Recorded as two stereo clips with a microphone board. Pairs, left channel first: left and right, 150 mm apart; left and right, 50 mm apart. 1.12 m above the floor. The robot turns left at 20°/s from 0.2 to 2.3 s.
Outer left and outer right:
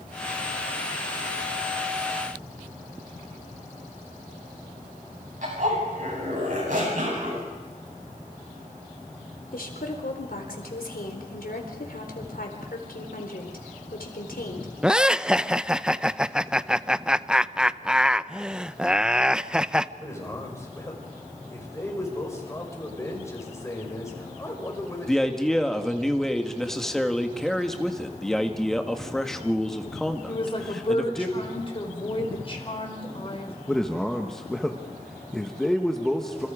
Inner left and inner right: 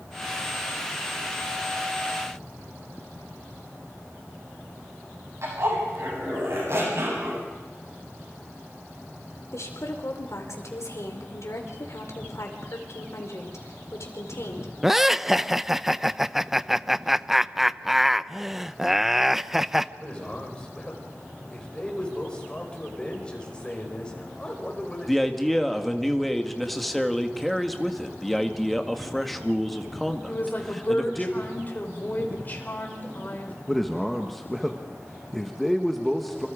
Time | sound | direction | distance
5.4 | a zipper | 65° right (ahead or behind) | 9 m
9.5 | a woman speaking | 75° left (ahead or behind) | 4 m
14.8 | laughter | 5° right (ahead or behind) | 0.5 m
20.0 | a man speaking | 20° left (ahead or behind) | 4.5 m
25.1 | a man speaking | 5° left (ahead or behind) | 1.7 m
30.3 | a woman speaking | 35° left (ahead or behind) | 4.5 m
33.7 | a man speaking | 5° left (ahead or behind) | 1.3 m